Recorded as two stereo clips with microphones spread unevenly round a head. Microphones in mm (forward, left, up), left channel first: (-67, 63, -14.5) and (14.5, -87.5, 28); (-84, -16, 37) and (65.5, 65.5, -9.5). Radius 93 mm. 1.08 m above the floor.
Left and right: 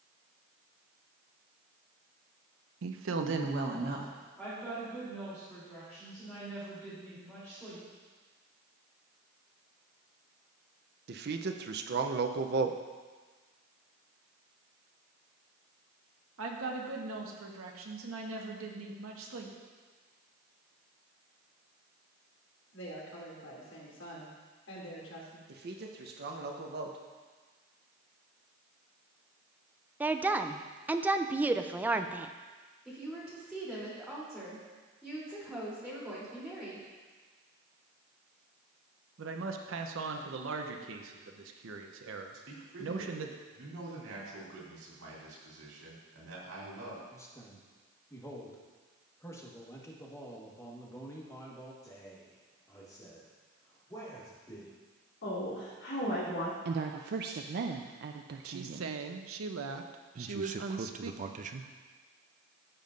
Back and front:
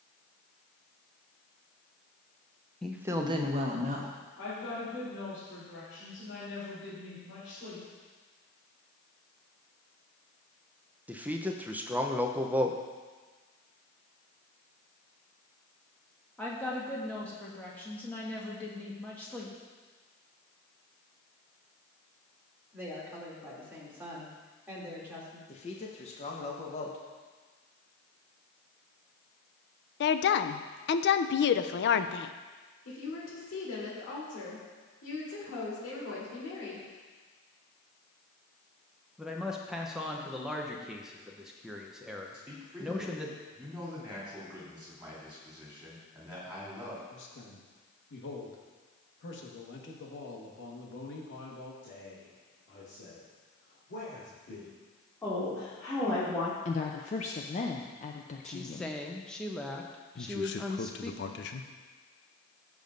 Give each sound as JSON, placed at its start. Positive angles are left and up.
{"t": 2.8, "sound": "a woman speaking", "azimuth_deg": -55, "distance_m": 0.6}
{"t": 4.4, "sound": "a woman speaking", "azimuth_deg": -155, "distance_m": 3.5}
{"t": 11.1, "sound": "a man speaking", "azimuth_deg": -35, "distance_m": 0.7}
{"t": 16.4, "sound": "a woman speaking", "azimuth_deg": -65, "distance_m": 1.4}
{"t": 22.7, "sound": "a woman speaking", "azimuth_deg": 110, "distance_m": 3.0}
{"t": 25.5, "sound": "a man speaking", "azimuth_deg": -90, "distance_m": 1.0}
{"t": 30.0, "sound": "a woman speaking", "azimuth_deg": -155, "distance_m": 0.5}
{"t": 32.9, "sound": "a woman speaking", "azimuth_deg": -150, "distance_m": 3.5}
{"t": 39.2, "sound": "a man speaking", "azimuth_deg": -50, "distance_m": 0.8}
{"t": 42.3, "sound": "a man speaking", "azimuth_deg": -50, "distance_m": 3.0}
{"t": 47.1, "sound": "a man speaking", "azimuth_deg": -170, "distance_m": 1.6}
{"t": 51.8, "sound": "a man speaking", "azimuth_deg": -170, "distance_m": 2.0}
{"t": 55.2, "sound": "a woman speaking", "azimuth_deg": 135, "distance_m": 2.5}
{"t": 56.6, "sound": "a woman speaking", "azimuth_deg": -95, "distance_m": 0.5}
{"t": 58.5, "sound": "a woman speaking", "azimuth_deg": -60, "distance_m": 0.8}
{"t": 60.1, "sound": "a man speaking", "azimuth_deg": -115, "distance_m": 0.6}